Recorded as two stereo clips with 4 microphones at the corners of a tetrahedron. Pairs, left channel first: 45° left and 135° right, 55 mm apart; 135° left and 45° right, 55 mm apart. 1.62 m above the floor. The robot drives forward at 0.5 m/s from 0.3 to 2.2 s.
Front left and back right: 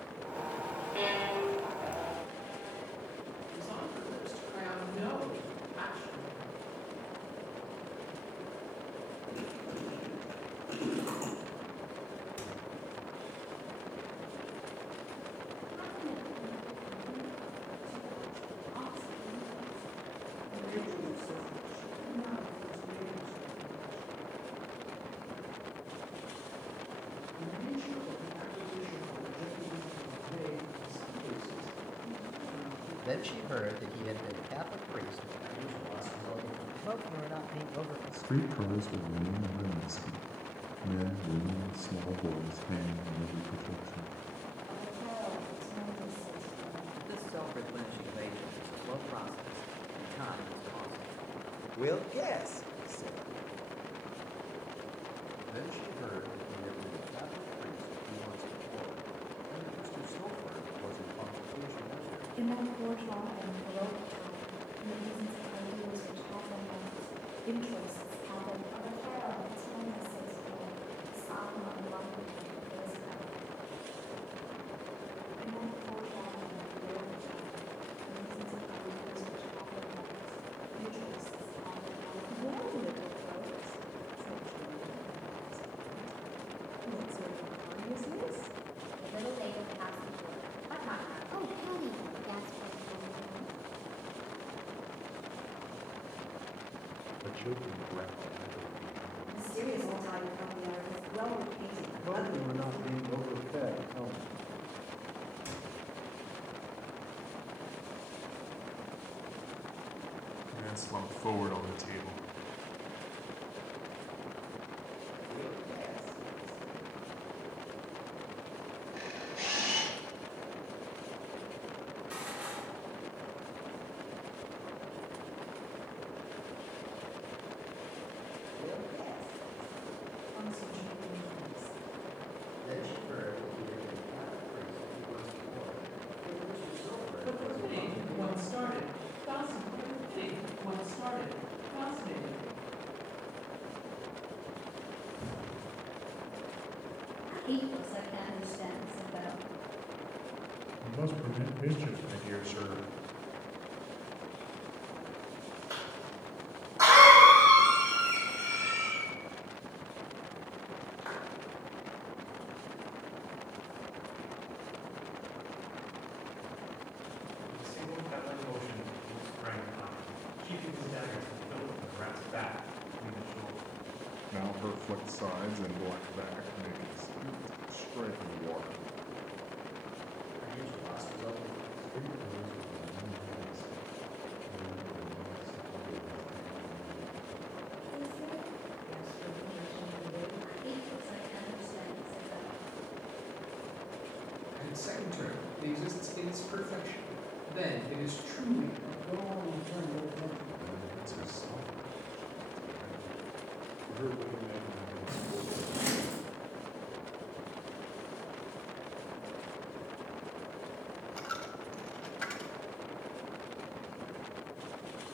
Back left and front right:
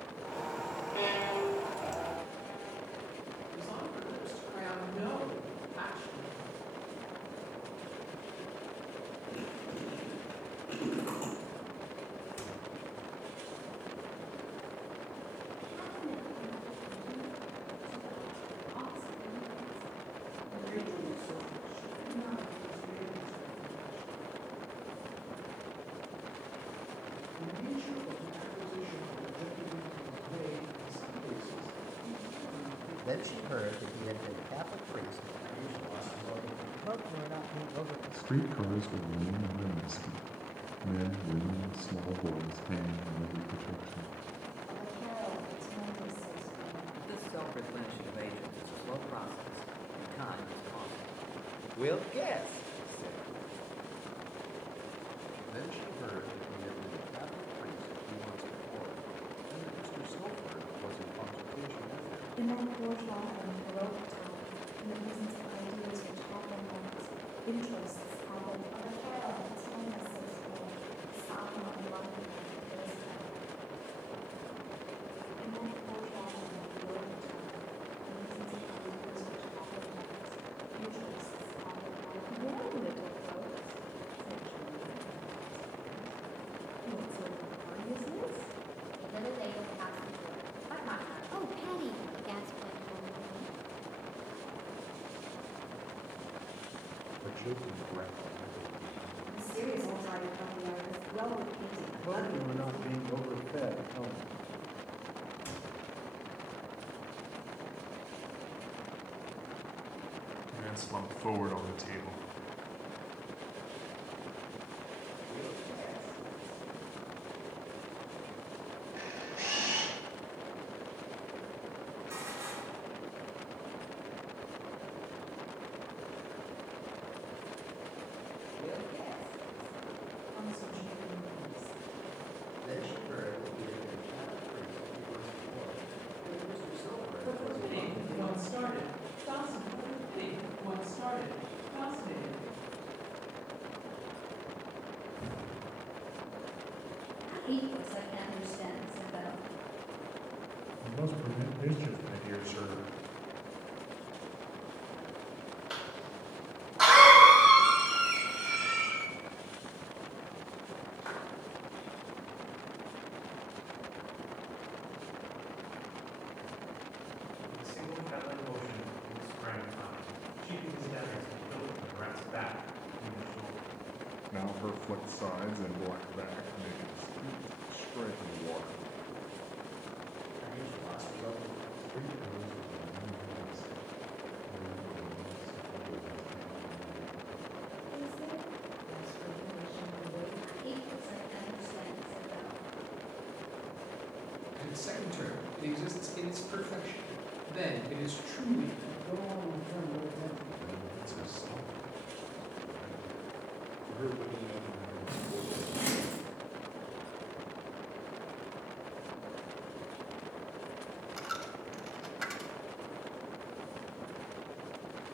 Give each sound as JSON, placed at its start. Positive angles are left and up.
{"t": 0.9, "sound": "a violin", "azimuth_deg": 165, "distance_m": 0.8}
{"t": 3.5, "sound": "a woman speaking", "azimuth_deg": 135, "distance_m": 4.5}
{"t": 9.3, "sound": "chewing", "azimuth_deg": -170, "distance_m": 5.0}
{"t": 12.4, "sound": "a squeak", "azimuth_deg": 100, "distance_m": 1.4}
{"t": 15.7, "sound": "a woman speaking", "azimuth_deg": -160, "distance_m": 3.5}
{"t": 20.5, "sound": "a woman speaking", "azimuth_deg": 180, "distance_m": 3.5}
{"t": 27.4, "sound": "a man speaking", "azimuth_deg": -110, "distance_m": 1.9}
{"t": 33.0, "sound": "a man speaking", "azimuth_deg": -60, "distance_m": 0.8}
{"t": 35.4, "sound": "a man speaking", "azimuth_deg": 110, "distance_m": 4.0}
{"t": 36.7, "sound": "a man speaking", "azimuth_deg": -50, "distance_m": 0.6}
{"t": 38.1, "sound": "a man speaking", "azimuth_deg": 70, "distance_m": 0.9}
{"t": 44.7, "sound": "a woman speaking", "azimuth_deg": -145, "distance_m": 3.0}
{"t": 47.0, "sound": "a man speaking", "azimuth_deg": 180, "distance_m": 1.0}
{"t": 51.8, "sound": "a man speaking", "azimuth_deg": 75, "distance_m": 0.5}
{"t": 55.5, "sound": "a man speaking", "azimuth_deg": 85, "distance_m": 1.0}
{"t": 62.4, "sound": "a woman speaking", "azimuth_deg": 160, "distance_m": 0.8}
{"t": 68.7, "sound": "a woman speaking", "azimuth_deg": 175, "distance_m": 5.0}
{"t": 75.4, "sound": "a woman speaking", "azimuth_deg": 135, "distance_m": 4.5}
{"t": 82.3, "sound": "a woman speaking", "azimuth_deg": -165, "distance_m": 1.0}
{"t": 89.0, "sound": "a woman speaking", "azimuth_deg": 165, "distance_m": 2.5}
{"t": 91.3, "sound": "a woman speaking", "azimuth_deg": -135, "distance_m": 0.9}
{"t": 97.2, "sound": "a man speaking", "azimuth_deg": -75, "distance_m": 0.8}
{"t": 99.3, "sound": "a woman speaking", "azimuth_deg": -105, "distance_m": 1.4}
{"t": 101.9, "sound": "a man speaking", "azimuth_deg": -175, "distance_m": 1.1}
{"t": 105.5, "sound": "a squeak", "azimuth_deg": 180, "distance_m": 1.5}
{"t": 110.5, "sound": "a man speaking", "azimuth_deg": 75, "distance_m": 0.9}
{"t": 115.3, "sound": "a man speaking", "azimuth_deg": 180, "distance_m": 4.5}
{"t": 118.9, "sound": "a camera shutter", "azimuth_deg": -100, "distance_m": 3.5}
{"t": 122.1, "sound": "dishes clattering", "azimuth_deg": -80, "distance_m": 2.5}
{"t": 128.6, "sound": "a man speaking", "azimuth_deg": -170, "distance_m": 1.0}
{"t": 130.3, "sound": "a woman speaking", "azimuth_deg": -95, "distance_m": 3.5}
{"t": 132.6, "sound": "a man speaking", "azimuth_deg": -120, "distance_m": 1.7}
{"t": 137.2, "sound": "a woman speaking", "azimuth_deg": -90, "distance_m": 2.5}
{"t": 139.7, "sound": "a woman speaking", "azimuth_deg": -85, "distance_m": 3.0}
{"t": 145.2, "sound": "an explosion", "azimuth_deg": 180, "distance_m": 4.5}
{"t": 147.3, "sound": "a woman speaking", "azimuth_deg": 90, "distance_m": 3.0}
{"t": 150.8, "sound": "a man speaking", "azimuth_deg": -90, "distance_m": 1.5}
{"t": 155.7, "sound": "a cough", "azimuth_deg": -125, "distance_m": 1.5}
{"t": 161.0, "sound": "a clap", "azimuth_deg": 160, "distance_m": 2.5}
{"t": 167.5, "sound": "a man speaking", "azimuth_deg": 125, "distance_m": 4.0}
{"t": 174.3, "sound": "a man speaking", "azimuth_deg": -175, "distance_m": 0.5}
{"t": 180.4, "sound": "a man speaking", "azimuth_deg": -115, "distance_m": 3.0}
{"t": 181.7, "sound": "a man speaking", "azimuth_deg": 135, "distance_m": 4.5}
{"t": 187.9, "sound": "a woman speaking", "azimuth_deg": 120, "distance_m": 2.5}
{"t": 190.4, "sound": "a woman speaking", "azimuth_deg": 170, "distance_m": 2.5}
{"t": 194.6, "sound": "a man speaking", "azimuth_deg": -125, "distance_m": 2.0}
{"t": 198.8, "sound": "a man speaking", "azimuth_deg": 160, "distance_m": 3.5}
{"t": 200.5, "sound": "a man speaking", "azimuth_deg": -110, "distance_m": 1.6}
{"t": 205.1, "sound": "scissors", "azimuth_deg": -175, "distance_m": 1.9}
{"t": 211.2, "sound": "a dropped coin", "azimuth_deg": 45, "distance_m": 0.9}